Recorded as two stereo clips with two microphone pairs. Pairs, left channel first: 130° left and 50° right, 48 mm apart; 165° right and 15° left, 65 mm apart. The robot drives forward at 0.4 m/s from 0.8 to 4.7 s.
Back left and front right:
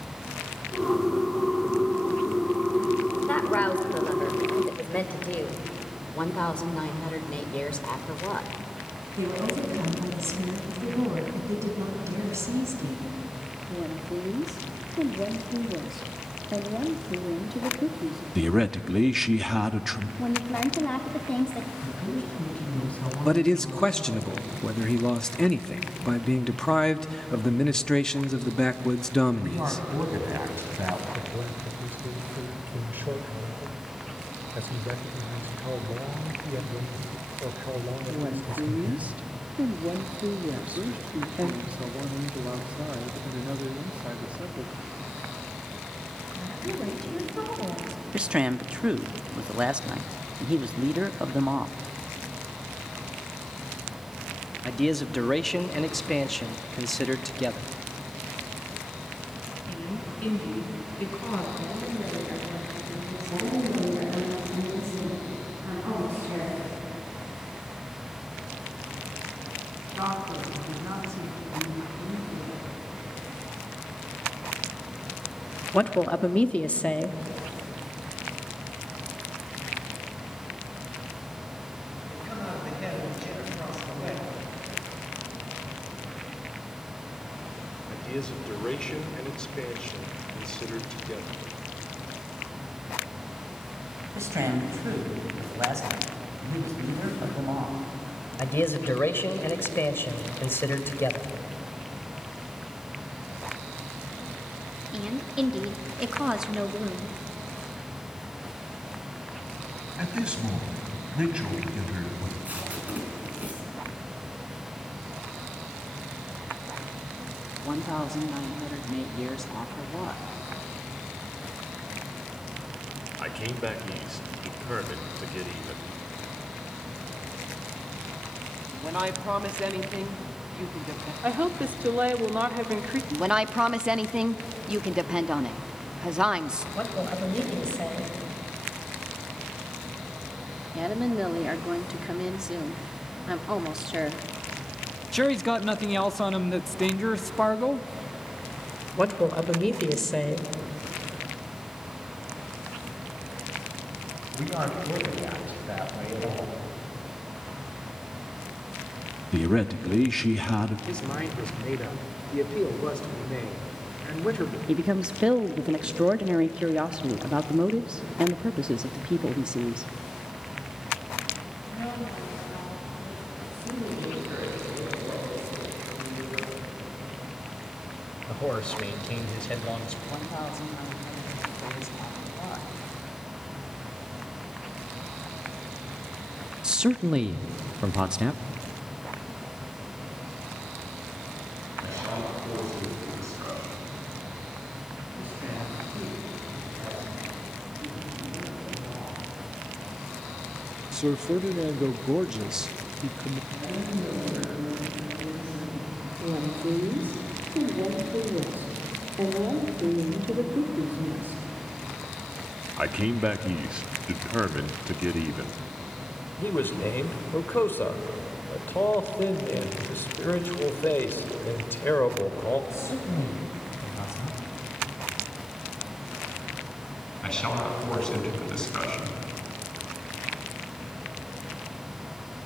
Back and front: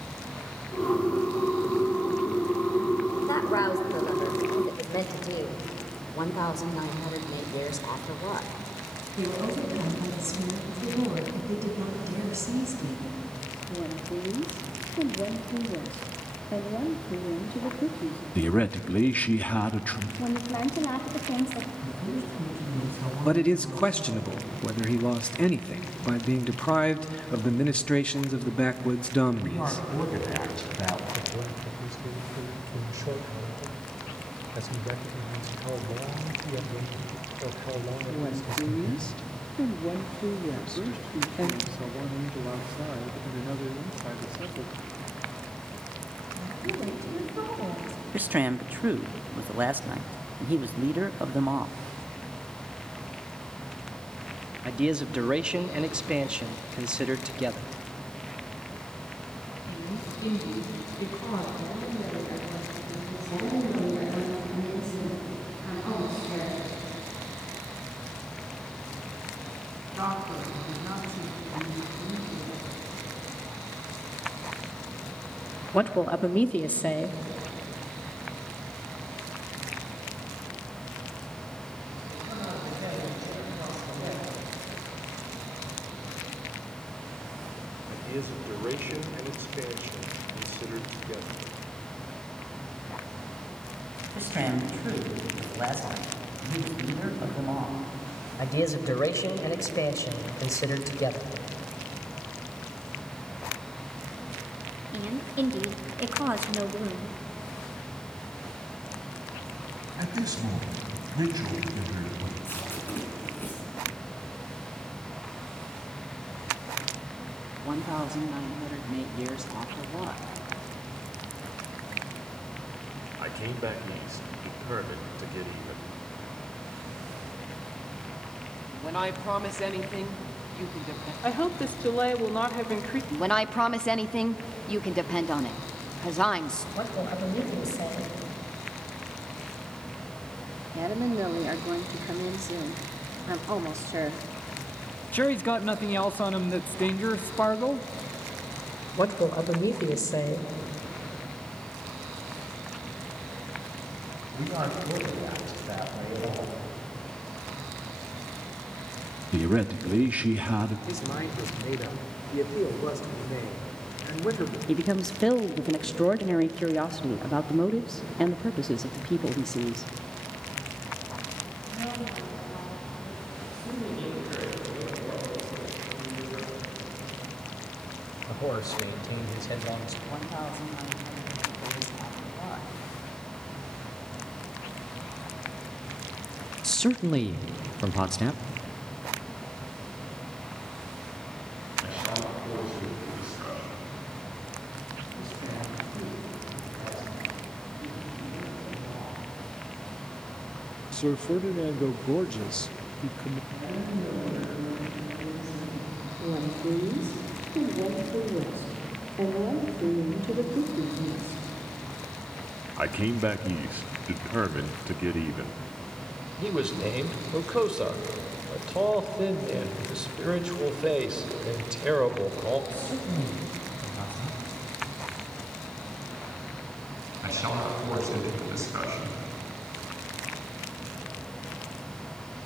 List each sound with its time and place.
3.3 s a woman speaking: 175° right, 2.0 m; by 5.6 s straight behind, 2.5 m
6.1 s a woman speaking: 165° right, 1.8 m
9.2 s a woman speaking: 30° right, 4 m
13.7 s a woman speaking: 135° right, 1.1 m
18.4 s a man speaking: 135° right, 0.7 m
20.2 s a woman speaking: 175° right, 1.2 m
21.8 s a man speaking: 65° left, 4.5 m
23.2 s a man speaking: 175° left, 0.6 m
29.4 s a man speaking: 90° right, 3.5 m
31.1 s a man speaking: 5° right, 2 m
38.1 s a woman speaking: 100° right, 0.8 m
40.5 s a man speaking: 40° right, 1.3 m
46.4 s a woman speaking: 50° left, 3 m
48.1 s a man speaking: 5° right, 0.6 m
54.6 s a man speaking: 55° left, 0.6 m
59.6 s a woman speaking: 175° right, 6.5 m
61.5 s a woman speaking: 130° right, 8.5 m
63.2 s a woman speaking: 90° right, 6 m
70.0 s a woman speaking: 35° right, 5 m
75.7 s a woman speaking: 155° left, 0.9 m
82.1 s a man speaking: 30° left, 9 m
87.9 s a man speaking: 60° left, 2 m
94.2 s a man speaking: 40° right, 3.5 m
98.4 s a man speaking: 165° left, 2 m
104.9 s a woman speaking: 10° left, 1.1 m
110.0 s a man speaking: 20° left, 4 m
112.5 s tape being pulled: 110° right, 5.5 m
117.6 s a woman speaking: 70° left, 1.1 m
123.2 s a man speaking: 30° left, 1.9 m
128.7 s a woman speaking: 90° right, 1.1 m
131.2 s a woman speaking: 105° right, 1.1 m
133.1 s a woman speaking: 105° right, 0.7 m
136.8 s a woman speaking: 160° right, 3.5 m
140.7 s a woman speaking: 25° left, 0.9 m
145.1 s a man speaking: 150° right, 0.6 m
149.0 s a woman speaking: 150° right, 1.7 m
154.3 s a man speaking: 5° left, 4 m
159.3 s a man speaking: 50° left, 0.8 m
160.9 s a man speaking: 170° right, 1.9 m
164.7 s a woman speaking: 100° right, 0.6 m
171.7 s a woman speaking: 165° left, 4 m
173.4 s a man speaking: 90° right, 9 m
178.3 s a man speaking: 165° right, 2 m
180.1 s a woman speaking: 140° left, 2.5 m
186.6 s a man speaking: 100° right, 0.6 m
191.8 s a man speaking: 60° right, 6.5 m
195.2 s a man speaking: straight ahead, 9.5 m
200.9 s a man speaking: 115° right, 0.6 m
203.5 s a woman speaking: 5° left, 8 m
206.2 s a woman speaking: 25° right, 1.9 m
212.8 s a man speaking: 5° right, 0.7 m
216.4 s a man speaking: 90° left, 2 m
222.7 s a man speaking: 135° left, 3 m
227.2 s a man speaking: 55° left, 5 m